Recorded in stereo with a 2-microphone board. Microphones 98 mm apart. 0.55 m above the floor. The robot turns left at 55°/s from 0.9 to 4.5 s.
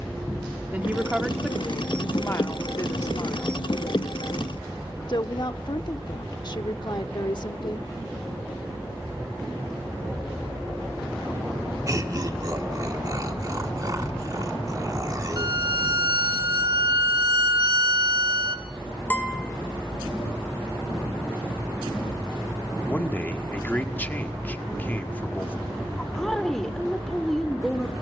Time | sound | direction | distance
0.7 | a woman speaking | 150° right | 1.3 m
5.1 | a woman speaking | 50° left (ahead or behind) | 1.0 m
11.9 | laughter | 40° right (ahead or behind) | 1.6 m
15.4 | a violin | 45° right (ahead or behind) | 0.9 m
19.1 | a guitar | 15° left (ahead or behind) | 2 m
22.9 | a man speaking | 20° left (ahead or behind) | 1.4 m
26.1 | a woman speaking | 5° left (ahead or behind) | 1.5 m